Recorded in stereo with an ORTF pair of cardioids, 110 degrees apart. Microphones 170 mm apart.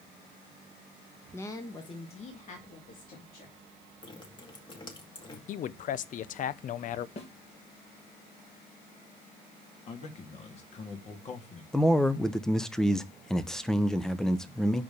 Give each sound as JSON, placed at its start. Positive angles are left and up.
{"t": 1.3, "sound": "a woman speaking", "azimuth_deg": 15, "distance_m": 1.3}
{"t": 4.0, "sound": "dripping", "azimuth_deg": 30, "distance_m": 2.0}
{"t": 5.5, "sound": "a man speaking", "azimuth_deg": 50, "distance_m": 0.6}
{"t": 7.2, "sound": "a snare drum", "azimuth_deg": 40, "distance_m": 2.0}
{"t": 9.9, "sound": "a man speaking", "azimuth_deg": 40, "distance_m": 2.5}
{"t": 11.7, "sound": "a man speaking", "azimuth_deg": 5, "distance_m": 0.8}